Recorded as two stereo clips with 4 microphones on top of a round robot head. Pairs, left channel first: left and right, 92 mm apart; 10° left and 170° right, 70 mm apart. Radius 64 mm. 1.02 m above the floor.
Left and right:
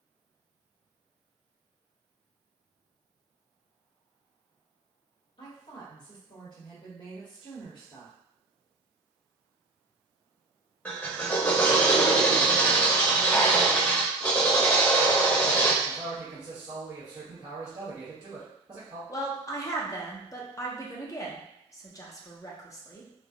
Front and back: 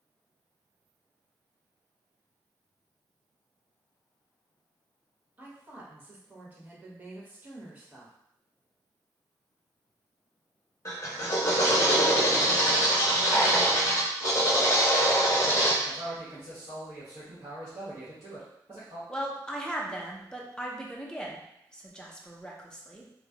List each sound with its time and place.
5.4 s a woman speaking: 125° left, 1.2 m
10.8 s a drill: 25° left, 0.7 m
15.8 s a man speaking: 145° right, 1.1 m
19.1 s a woman speaking: 80° left, 0.6 m